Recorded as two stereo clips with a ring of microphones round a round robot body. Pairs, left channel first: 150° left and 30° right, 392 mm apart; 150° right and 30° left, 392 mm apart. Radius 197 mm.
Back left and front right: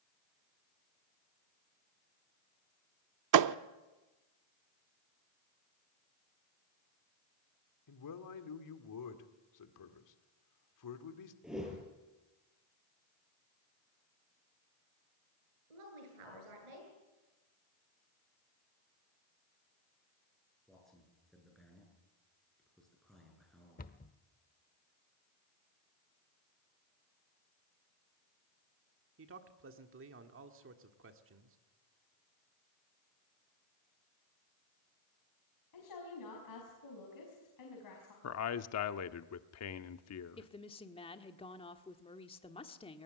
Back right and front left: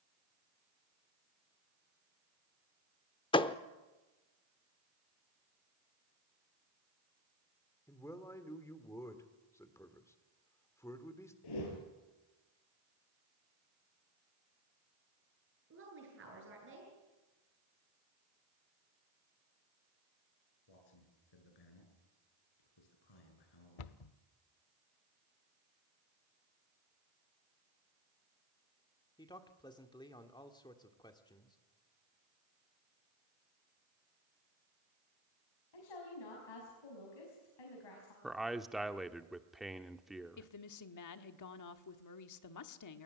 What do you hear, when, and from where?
3.3 s a thud: 75° right, 0.6 m
7.9 s a man speaking: 130° left, 1.9 m
11.4 s a whoosh: 120° right, 4.5 m
15.7 s a woman speaking: 30° right, 8.5 m
20.7 s a man speaking: 120° right, 6.5 m
23.8 s a cupboard door: 140° right, 0.8 m
29.2 s a man speaking: 75° right, 1.7 m
35.7 s a woman speaking: 170° right, 5 m
38.2 s a man speaking: 120° left, 0.9 m
40.4 s a woman speaking: 140° right, 1.4 m